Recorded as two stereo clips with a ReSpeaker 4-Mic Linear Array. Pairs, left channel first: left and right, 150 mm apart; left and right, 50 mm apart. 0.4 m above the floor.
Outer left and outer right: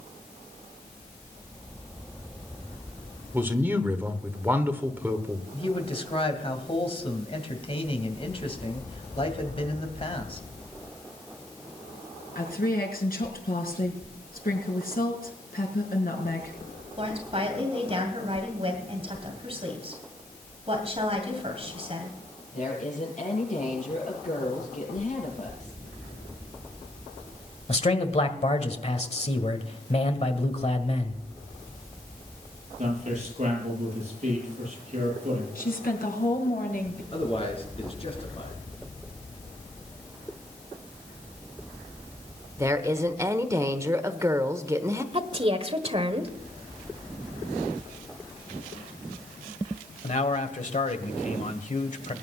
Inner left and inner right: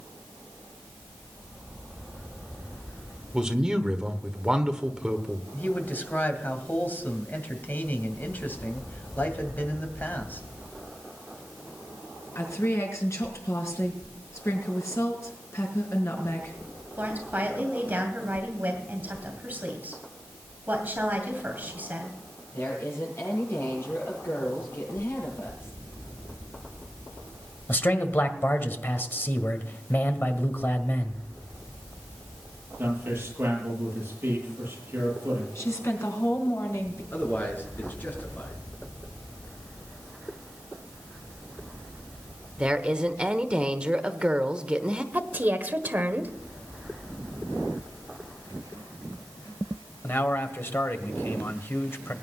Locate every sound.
3.3 s a man speaking: 15° right (ahead or behind), 1.4 m
5.5 s a man speaking: 40° left (ahead or behind), 2.5 m
12.3 s a woman speaking: 80° left, 5 m
17.0 s a woman speaking: 40° right (ahead or behind), 2.5 m
22.5 s a woman speaking: 55° left (ahead or behind), 8 m
27.7 s a man speaking: 45° left (ahead or behind), 1.6 m
32.8 s a man speaking: 45° right (ahead or behind), 8.5 m
35.5 s a woman speaking: 75° left (ahead or behind), 4.5 m
37.1 s a man speaking: 40° left (ahead or behind), 5 m
42.6 s a woman speaking: 20° right (ahead or behind), 1.1 m
45.1 s a woman speaking: 40° right (ahead or behind), 1.3 m
50.0 s a man speaking: 55° left (ahead or behind), 1.4 m